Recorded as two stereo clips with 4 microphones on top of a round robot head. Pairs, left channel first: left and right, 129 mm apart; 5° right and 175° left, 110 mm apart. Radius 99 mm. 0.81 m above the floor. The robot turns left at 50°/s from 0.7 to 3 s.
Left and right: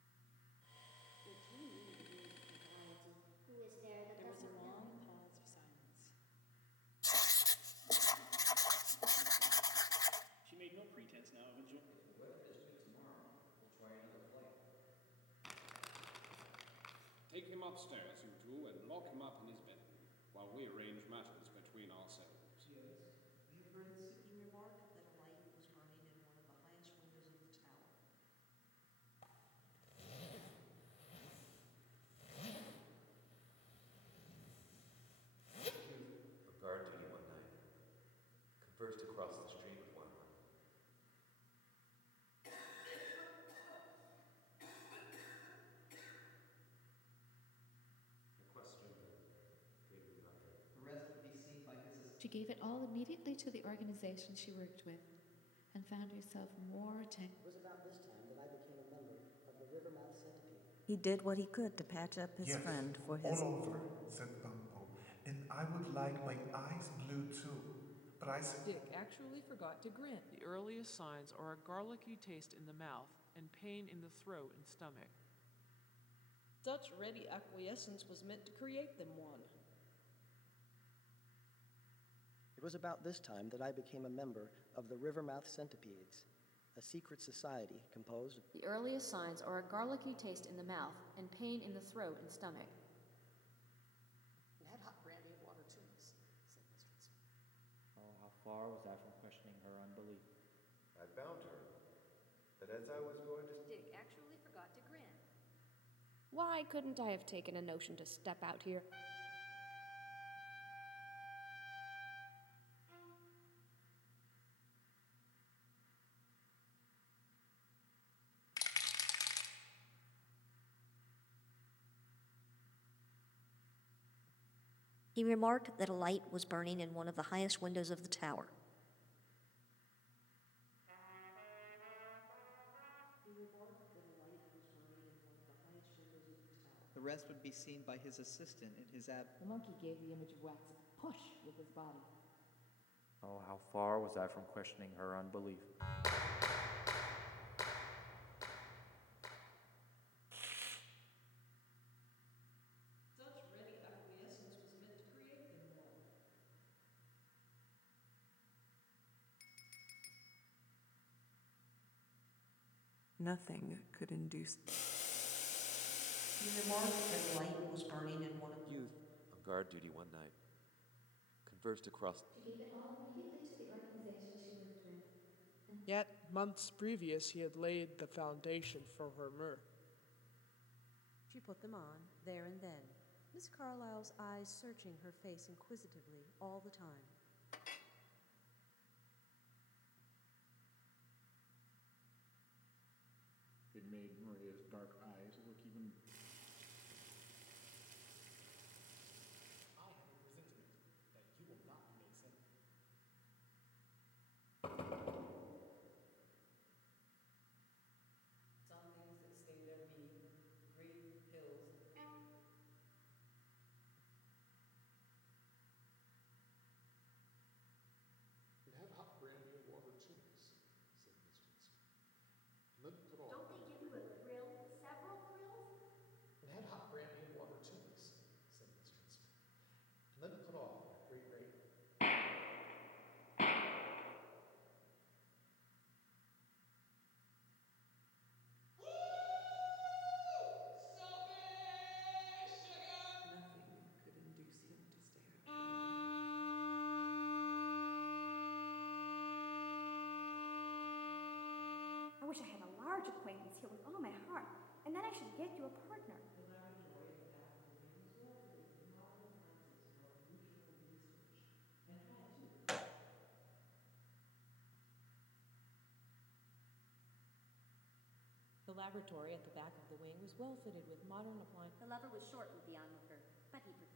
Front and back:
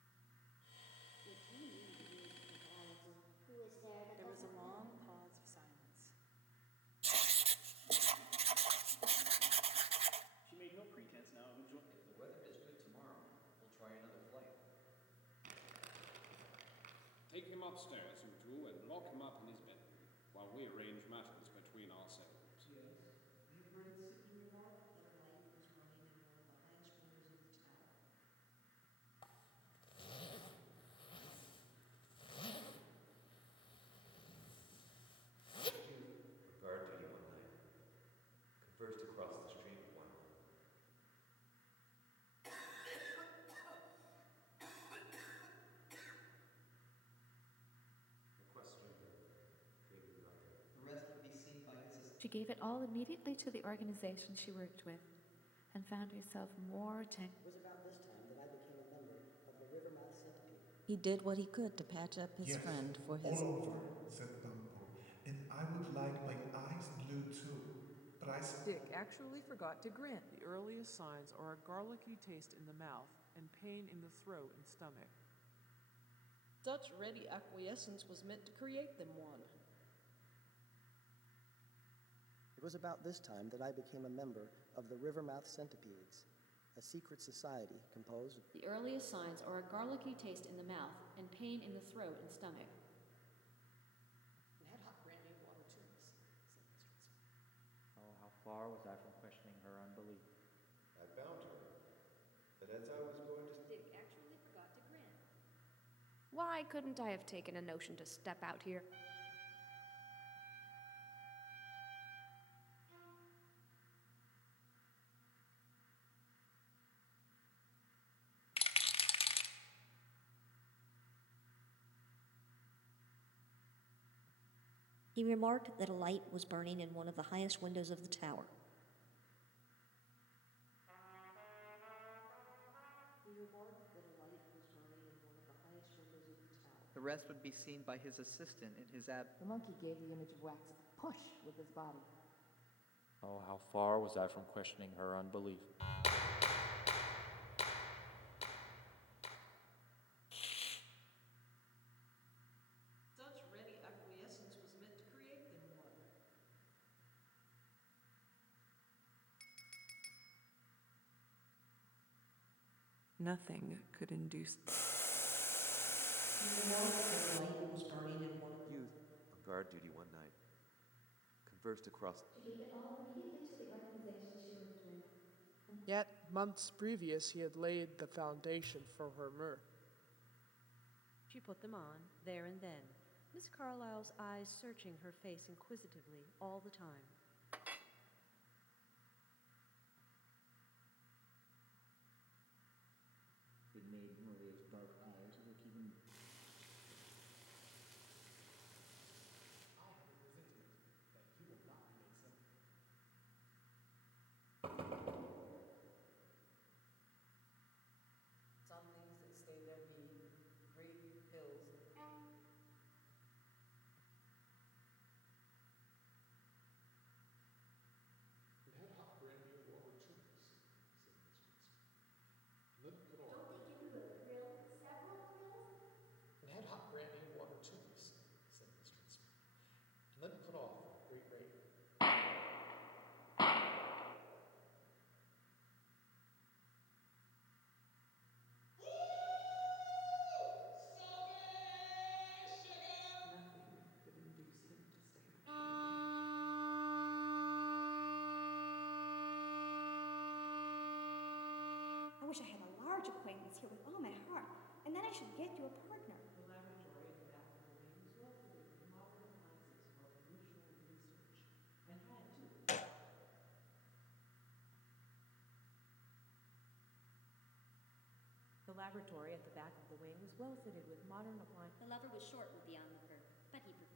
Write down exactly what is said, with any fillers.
There was a long pause of silence. She made no pretense now of enjoying it. If the weather is good tomorrow, we'll try another flight. Take him upstairs, you two, and lock him up in his bedroom, while we arrange matters between ourselves. Yes. You've heard the city remark that a light was running in one of the highest windows of the tower. Regard to you one night. Conversed across the street with one. She gave it all immediately to the organization she worked with and found herself more attentive. It was about this time that I became a member of the Rivermouth Centipede. He did what he could to patch up his yes, friend for his... all over, said Bumpo. And I would like my eyes blue too. But I... Dick actually forgot to grin. The earliest signs are a garlicky taste in the mouth and pain in the throat and stomach. Such ready acquiescence was meant to create them one. It was about this time that I became a member of the Rivermouth Centipedes, a secret society composed of... The earliest signs are a garlicky taste in the mouth and pain in the throat and stomach. And had hot brandy and water too, said Mistress. Oh, how far was I from questioning her unbelief? I found her, that as I was going to... Dick actually forgot to grin. Why couldn't I have taken a notion to step out here? He remarked that a light was burning in one of the highest windows of the tower. He remarked that a light was burning in one of the highest windows of the tower. The rest would be seen by his assistant in his ab... The monkey gave the image of wax a push with his body. Oh, how far was I from questioning her unbelief? Nothing could induce... He remarked that a light was burning in one of the... Youth on guard duty one night. Conversed across... Yet, months previous, he had laid the foundation for her mirth. She put them on, there and then, Miss Carlyle's eyes searching her face inquisitively all the time. It made Maria's dark eyes look even... I have a presentiment that you will not remain simple. Some things that stay there be great hills. And have hot brandy and water tunics, said Mistress. Don't they give you a grill, several grills? And had hot brandy and water tunics, said Mistress. And then put off a great rate. Nothing could induce him to stay. I wish I had a large acquaintance here with all my heart, and then I should get you a partner. The laboratory in the back of the building was well filled with modern forensics for unusual research, and had to. The laboratory at the back of the wing was well fitted with modern appliances. The lover was short with the onlooker, but he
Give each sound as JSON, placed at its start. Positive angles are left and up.
{"t": 1.2, "sound": "a woman speaking", "azimuth_deg": 20, "distance_m": 1.9}
{"t": 4.2, "sound": "a woman speaking", "azimuth_deg": 105, "distance_m": 2.0}
{"t": 7.0, "sound": "writing", "azimuth_deg": 155, "distance_m": 0.5}
{"t": 10.4, "sound": "a man speaking", "azimuth_deg": -80, "distance_m": 2.5}
{"t": 11.9, "sound": "a man speaking", "azimuth_deg": 80, "distance_m": 5.5}
{"t": 15.4, "sound": "crumpling", "azimuth_deg": 180, "distance_m": 3.0}
{"t": 17.3, "sound": "a man speaking", "azimuth_deg": -45, "distance_m": 1.9}
{"t": 22.6, "sound": "a man speaking", "azimuth_deg": -55, "distance_m": 8.0}
{"t": 24.2, "sound": "a woman speaking", "azimuth_deg": 175, "distance_m": 7.0}
{"t": 29.2, "sound": "a zipper", "azimuth_deg": 35, "distance_m": 1.6}
{"t": 35.8, "sound": "a man speaking", "azimuth_deg": -140, "distance_m": 4.5}
{"t": 42.4, "sound": "a cough", "azimuth_deg": 85, "distance_m": 9.5}
{"t": 48.4, "sound": "a man speaking", "azimuth_deg": 135, "distance_m": 7.0}
{"t": 50.7, "sound": "a man speaking", "azimuth_deg": 10, "distance_m": 5.5}
{"t": 52.2, "sound": "a woman speaking", "azimuth_deg": 65, "distance_m": 1.1}
{"t": 57.4, "sound": "a man speaking", "azimuth_deg": -30, "distance_m": 3.0}
{"t": 60.9, "sound": "a woman speaking", "azimuth_deg": 160, "distance_m": 0.7}
{"t": 62.4, "sound": "a man speaking", "azimuth_deg": -160, "distance_m": 4.5}
{"t": 68.7, "sound": "a woman speaking", "azimuth_deg": 50, "distance_m": 1.1}
{"t": 70.3, "sound": "a woman speaking", "azimuth_deg": 170, "distance_m": 0.7}
{"t": 76.6, "sound": "a woman speaking", "azimuth_deg": 135, "distance_m": 1.3}
{"t": 82.6, "sound": "a man speaking", "azimuth_deg": 170, "distance_m": 0.6}
{"t": 88.5, "sound": "a woman speaking", "azimuth_deg": -150, "distance_m": 1.4}
{"t": 94.6, "sound": "a man speaking", "azimuth_deg": -150, "distance_m": 3.0}
{"t": 98.0, "sound": "a man speaking", "azimuth_deg": -85, "distance_m": 1.0}
{"t": 101.0, "sound": "a man speaking", "azimuth_deg": 165, "distance_m": 4.0}
{"t": 103.7, "sound": "a woman speaking", "azimuth_deg": 175, "distance_m": 3.0}
{"t": 106.3, "sound": "a woman speaking", "azimuth_deg": -100, "distance_m": 0.6}
{"t": 108.9, "sound": "a trumpet", "azimuth_deg": 180, "distance_m": 3.0}
{"t": 112.9, "sound": "a violin", "azimuth_deg": -160, "distance_m": 8.0}
{"t": 118.6, "sound": "a rattle", "azimuth_deg": 25, "distance_m": 1.2}
{"t": 125.2, "sound": "a woman speaking", "azimuth_deg": 180, "distance_m": 0.6}
{"t": 130.9, "sound": "a trumpet", "azimuth_deg": -100, "distance_m": 3.0}
{"t": 133.2, "sound": "a woman speaking", "azimuth_deg": 50, "distance_m": 3.5}
{"t": 136.9, "sound": "a man speaking", "azimuth_deg": 100, "distance_m": 0.9}
{"t": 139.4, "sound": "a woman speaking", "azimuth_deg": 50, "distance_m": 1.1}
{"t": 143.2, "sound": "a man speaking", "azimuth_deg": 25, "distance_m": 0.7}
{"t": 145.8, "sound": "a clap", "azimuth_deg": 20, "distance_m": 2.0}
{"t": 150.3, "sound": "a hiss", "azimuth_deg": -20, "distance_m": 0.9}
{"t": 153.2, "sound": "a woman speaking", "azimuth_deg": 80, "distance_m": 7.5}
{"t": 159.4, "sound": "a clink", "azimuth_deg": 75, "distance_m": 2.5}
{"t": 163.2, "sound": "a woman speaking", "azimuth_deg": 130, "distance_m": 0.6}
{"t": 164.7, "sound": "boiling", "azimuth_deg": 65, "distance_m": 0.9}
{"t": 166.4, "sound": "a woman speaking", "azimuth_deg": 180, "distance_m": 7.5}
{"t": 168.7, "sound": "a man speaking", "azimuth_deg": -135, "distance_m": 0.6}
{"t": 172.3, "sound": "a woman speaking", "azimuth_deg": -65, "distance_m": 4.5}
{"t": 175.9, "sound": "a woman speaking", "azimuth_deg": 130, "distance_m": 0.5}
{"t": 178.6, "sound": "a pop", "azimuth_deg": -10, "distance_m": 4.5}
{"t": 181.3, "sound": "a woman speaking", "azimuth_deg": 60, "distance_m": 0.8}
{"t": 187.5, "sound": "a clink", "azimuth_deg": 100, "distance_m": 1.0}
{"t": 193.7, "sound": "a man speaking", "azimuth_deg": -170, "distance_m": 1.7}
{"t": 196.1, "sound": "boiling", "azimuth_deg": -95, "distance_m": 3.5}
{"t": 199.8, "sound": "a man speaking", "azimuth_deg": -130, "distance_m": 3.5}
{"t": 204.6, "sound": "knocking", "azimuth_deg": 140, "distance_m": 3.5}
{"t": 208.7, "sound": "a man speaking", "azimuth_deg": 55, "distance_m": 5.0}
{"t": 211.9, "sound": "a violin", "azimuth_deg": -105, "distance_m": 2.5}
{"t": 218.7, "sound": "a man speaking", "azimuth_deg": -145, "distance_m": 2.0}
{"t": 223.3, "sound": "a woman speaking", "azimuth_deg": 170, "distance_m": 8.0}
{"t": 226.4, "sound": "a man speaking", "azimuth_deg": 30, "distance_m": 4.0}
{"t": 232.0, "sound": "a gunshot", "azimuth_deg": 40, "distance_m": 1.1}
{"t": 238.8, "sound": "a shout", "azimuth_deg": -5, "distance_m": 7.5}
{"t": 243.2, "sound": "a woman speaking", "azimuth_deg": -85, "distance_m": 2.5}
{"t": 245.5, "sound": "a violin", "azimuth_deg": 130, "distance_m": 1.5}
{"t": 252.2, "sound": "a woman speaking", "azimuth_deg": -15, "distance_m": 2.0}
{"t": 256.4, "sound": "a woman speaking", "azimuth_deg": 65, "distance_m": 10.0}
{"t": 262.7, "sound": "a gunshot", "azimuth_deg": 0, "distance_m": 0.6}
{"t": 268.7, "sound": "a woman speaking", "azimuth_deg": -120, "distance_m": 1.4}
{"t": 271.8, "sound": "a woman speaking", "azimuth_deg": -15, "distance_m": 1.6}